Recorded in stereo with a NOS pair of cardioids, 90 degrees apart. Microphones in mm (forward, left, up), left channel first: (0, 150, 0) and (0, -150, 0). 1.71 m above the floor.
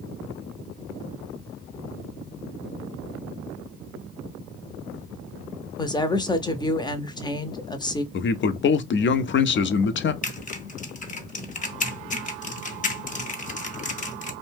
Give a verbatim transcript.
Was ever such a view entertained of secret? So he put both the young princes in the tent.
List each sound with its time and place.
5.8 s a woman speaking: 15° left, 0.6 m
8.1 s a man speaking: 40° left, 0.5 m
10.2 s typing on a keyboard: 25° left, 0.7 m